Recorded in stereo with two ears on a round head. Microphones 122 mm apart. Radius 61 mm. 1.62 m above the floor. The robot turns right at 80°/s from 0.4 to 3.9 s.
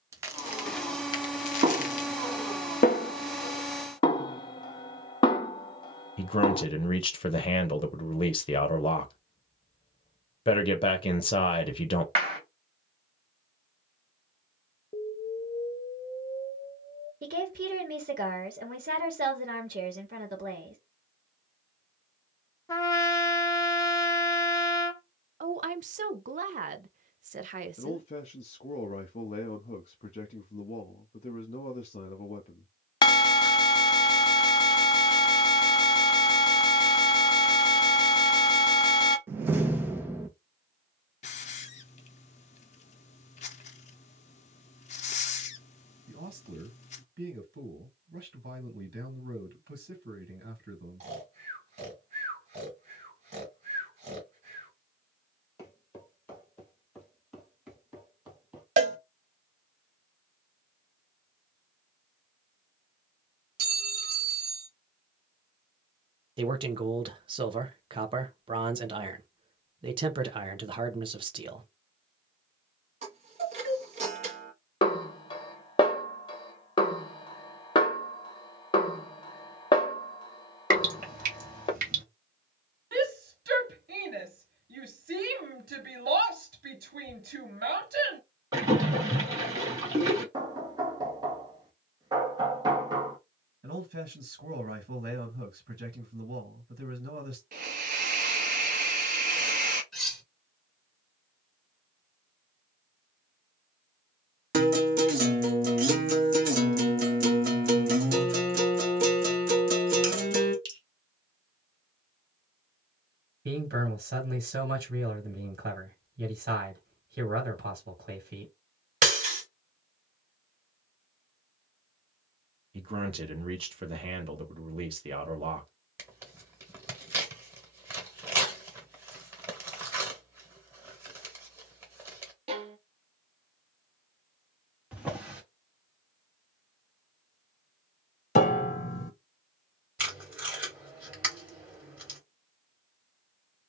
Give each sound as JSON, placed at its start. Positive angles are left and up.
{"t": 0.1, "sound": "a crack", "side_deg": -20, "distance_m": 0.8}
{"t": 1.6, "sound": "a snare drum", "side_deg": -35, "distance_m": 0.6}
{"t": 6.2, "sound": "a man speaking", "side_deg": 40, "distance_m": 0.7}
{"t": 12.2, "sound": "a clap", "side_deg": -40, "distance_m": 1.4}
{"t": 14.9, "sound": "an explosion", "side_deg": 45, "distance_m": 0.7}
{"t": 17.2, "sound": "a woman speaking", "side_deg": -70, "distance_m": 1.4}
{"t": 22.7, "sound": "a trumpet", "side_deg": 25, "distance_m": 0.7}
{"t": 25.4, "sound": "a woman speaking", "side_deg": -60, "distance_m": 0.5}
{"t": 27.8, "sound": "a man speaking", "side_deg": 50, "distance_m": 0.5}
{"t": 33.0, "sound": "an alarm", "side_deg": 30, "distance_m": 0.5}
{"t": 39.3, "sound": "a door slam", "side_deg": -15, "distance_m": 0.8}
{"t": 41.2, "sound": "a hiss", "side_deg": 55, "distance_m": 0.5}
{"t": 46.1, "sound": "a man speaking", "side_deg": -85, "distance_m": 1.7}
{"t": 51.0, "sound": "snoring", "side_deg": -50, "distance_m": 2.0}
{"t": 55.6, "sound": "footsteps", "side_deg": 20, "distance_m": 1.7}
{"t": 58.8, "sound": "a cowbell", "side_deg": -55, "distance_m": 0.6}
{"t": 63.6, "sound": "a clink", "side_deg": -65, "distance_m": 1.4}
{"t": 66.4, "sound": "a man speaking", "side_deg": -35, "distance_m": 0.7}
{"t": 73.0, "sound": "a chime", "side_deg": -50, "distance_m": 1.2}
{"t": 74.8, "sound": "a snare drum", "side_deg": 35, "distance_m": 0.8}
{"t": 80.7, "sound": "dripping", "side_deg": -65, "distance_m": 1.5}
{"t": 82.9, "sound": "a shout", "side_deg": -80, "distance_m": 1.5}
{"t": 88.5, "sound": "a splash", "side_deg": -25, "distance_m": 1.4}
{"t": 90.3, "sound": "knocking", "side_deg": -30, "distance_m": 1.0}
{"t": 93.6, "sound": "a man speaking", "side_deg": -80, "distance_m": 1.7}
{"t": 97.5, "sound": "a hiss", "side_deg": -60, "distance_m": 0.9}
{"t": 99.9, "sound": "cutlery clinking", "side_deg": 5, "distance_m": 1.2}
{"t": 104.5, "sound": "a guitar", "side_deg": -70, "distance_m": 1.0}
{"t": 110.7, "sound": "dripping", "side_deg": -35, "distance_m": 1.1}
{"t": 113.5, "sound": "a man speaking", "side_deg": -85, "distance_m": 1.7}
{"t": 119.0, "sound": "breaking glass", "side_deg": -55, "distance_m": 2.0}
{"t": 122.7, "sound": "a man speaking", "side_deg": -40, "distance_m": 0.9}
{"t": 126.0, "sound": "tearing paper", "side_deg": -15, "distance_m": 1.2}
{"t": 132.5, "sound": "a violin", "side_deg": -45, "distance_m": 0.6}
{"t": 134.9, "sound": "a drawer", "side_deg": -10, "distance_m": 1.2}
{"t": 138.3, "sound": "a piano", "side_deg": 55, "distance_m": 1.2}
{"t": 140.0, "sound": "tape being pulled", "side_deg": -10, "distance_m": 1.7}